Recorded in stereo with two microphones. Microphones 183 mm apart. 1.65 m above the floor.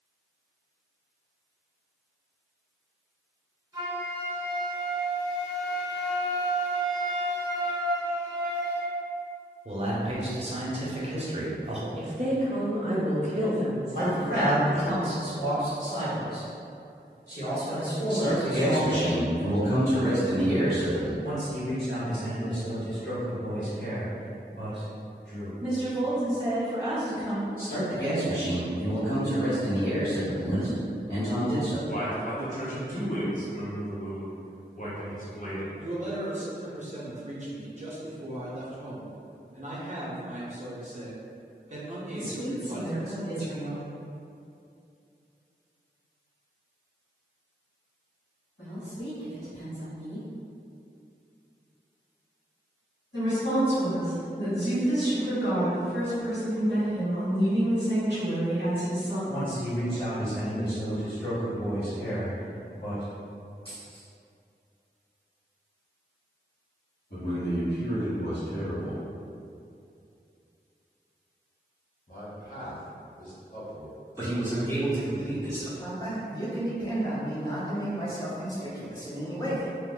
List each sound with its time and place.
3.7 s a flute: 20° right (ahead or behind), 1.0 m
9.7 s a man speaking: 35° right (ahead or behind), 0.7 m
11.9 s a woman speaking: 40° right (ahead or behind), 0.7 m
13.9 s a man speaking: 55° left (ahead or behind), 1.5 m
18.1 s a man speaking: 70° left (ahead or behind), 1.9 m
21.2 s a man speaking: 75° left (ahead or behind), 1.2 m
25.6 s a woman speaking: 15° right (ahead or behind), 1.0 m
27.6 s a man speaking: 65° left (ahead or behind), 1.0 m
31.9 s a man speaking: 45° left (ahead or behind), 0.7 m
35.8 s a man speaking: 40° right (ahead or behind), 0.7 m
42.1 s a woman speaking: 60° left (ahead or behind), 1.3 m
48.6 s a woman speaking: 80° left, 0.9 m
53.1 s a woman speaking: 75° left (ahead or behind), 1.9 m
59.3 s a man speaking: 30° left (ahead or behind), 1.0 m
63.6 s a dropped coin: 30° left (ahead or behind), 1.3 m
67.1 s a man speaking: 80° left, 1.3 m
72.1 s a man speaking: 50° left (ahead or behind), 0.9 m
74.2 s a man speaking: 10° left (ahead or behind), 0.7 m
75.8 s a man speaking: 20° left (ahead or behind), 0.8 m